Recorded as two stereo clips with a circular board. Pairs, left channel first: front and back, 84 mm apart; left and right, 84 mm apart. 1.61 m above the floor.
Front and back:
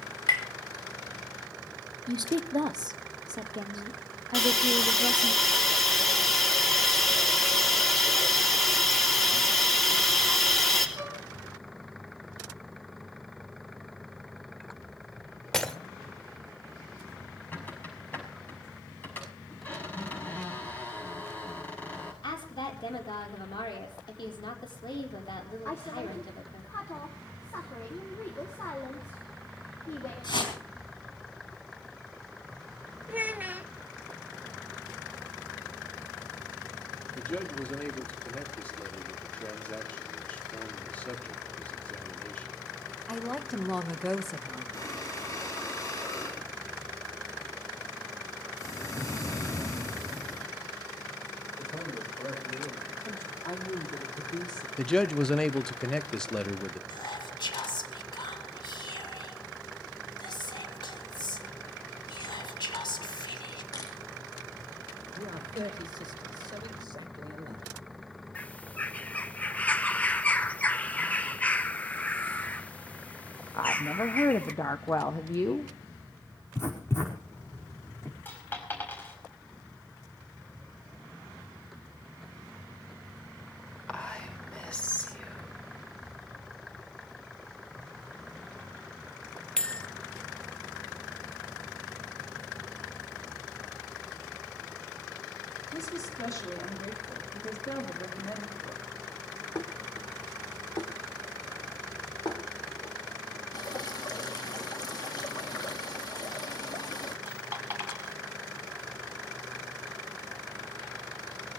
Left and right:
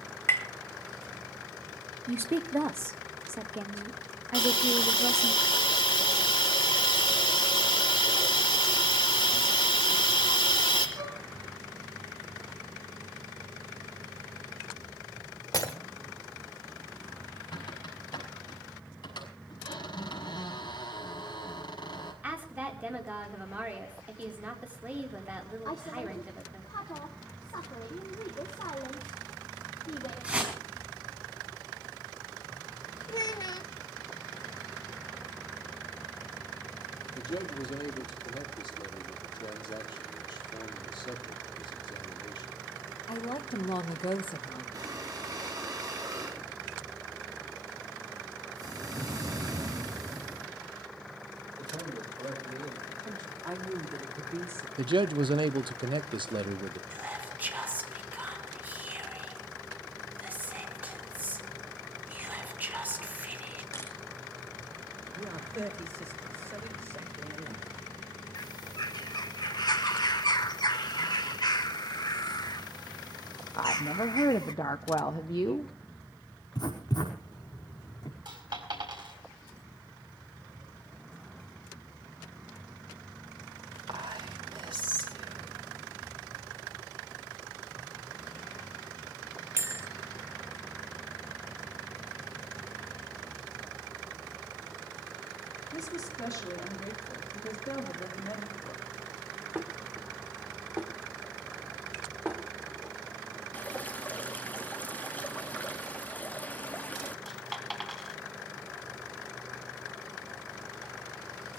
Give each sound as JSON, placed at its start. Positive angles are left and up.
{"t": 0.3, "sound": "tapping", "azimuth_deg": 30, "distance_m": 3.0}
{"t": 2.1, "sound": "a woman speaking", "azimuth_deg": -150, "distance_m": 0.9}
{"t": 4.3, "sound": "a hiss", "azimuth_deg": 85, "distance_m": 3.5}
{"t": 11.0, "sound": "a violin", "azimuth_deg": -120, "distance_m": 3.5}
{"t": 15.5, "sound": "breaking glass", "azimuth_deg": 80, "distance_m": 1.7}
{"t": 17.5, "sound": "a squeak", "azimuth_deg": 65, "distance_m": 5.5}
{"t": 22.2, "sound": "a woman speaking", "azimuth_deg": -20, "distance_m": 4.5}
{"t": 25.6, "sound": "a woman speaking", "azimuth_deg": 55, "distance_m": 3.0}
{"t": 30.2, "sound": "a whoosh", "azimuth_deg": -15, "distance_m": 4.5}
{"t": 33.1, "sound": "a child speaking", "azimuth_deg": 115, "distance_m": 0.8}
{"t": 37.1, "sound": "a man speaking", "azimuth_deg": 70, "distance_m": 3.0}
{"t": 43.1, "sound": "a woman speaking", "azimuth_deg": 90, "distance_m": 1.5}
{"t": 44.7, "sound": "breathing", "azimuth_deg": -45, "distance_m": 3.5}
{"t": 51.6, "sound": "a man speaking", "azimuth_deg": -55, "distance_m": 8.5}
{"t": 53.4, "sound": "a woman speaking", "azimuth_deg": -30, "distance_m": 3.0}
{"t": 54.8, "sound": "a man speaking", "azimuth_deg": -80, "distance_m": 0.7}
{"t": 56.9, "sound": "whispering", "azimuth_deg": -20, "distance_m": 2.0}
{"t": 63.7, "sound": "a camera shutter", "azimuth_deg": 40, "distance_m": 2.0}
{"t": 65.2, "sound": "a man speaking", "azimuth_deg": -150, "distance_m": 2.0}
{"t": 68.3, "sound": "a bird", "azimuth_deg": 70, "distance_m": 0.9}
{"t": 73.5, "sound": "a woman speaking", "azimuth_deg": 50, "distance_m": 1.0}
{"t": 76.5, "sound": "writing", "azimuth_deg": 55, "distance_m": 5.5}
{"t": 78.2, "sound": "a dropped coin", "azimuth_deg": -65, "distance_m": 5.0}
{"t": 83.9, "sound": "whispering", "azimuth_deg": -80, "distance_m": 8.0}
{"t": 89.6, "sound": "a bell", "azimuth_deg": -70, "distance_m": 0.6}
{"t": 95.7, "sound": "a woman speaking", "azimuth_deg": 45, "distance_m": 4.0}
{"t": 99.5, "sound": "dishes clattering", "azimuth_deg": -20, "distance_m": 2.5}
{"t": 103.5, "sound": "dripping", "azimuth_deg": 25, "distance_m": 1.7}
{"t": 107.2, "sound": "a dropped coin", "azimuth_deg": 180, "distance_m": 1.7}